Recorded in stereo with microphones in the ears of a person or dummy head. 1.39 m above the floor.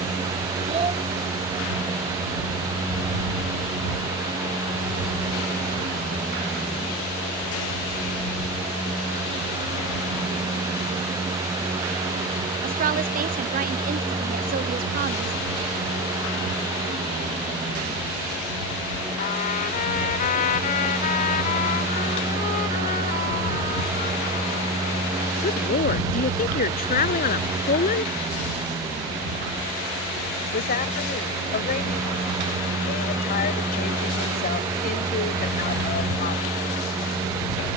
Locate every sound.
0.7 s a child speaking: 35° right (ahead or behind)
12.6 s a woman speaking: 45° right (ahead or behind)
19.2 s a trumpet: 40° left (ahead or behind)
25.4 s a woman speaking: 40° left (ahead or behind)
30.5 s a woman speaking: 45° left (ahead or behind)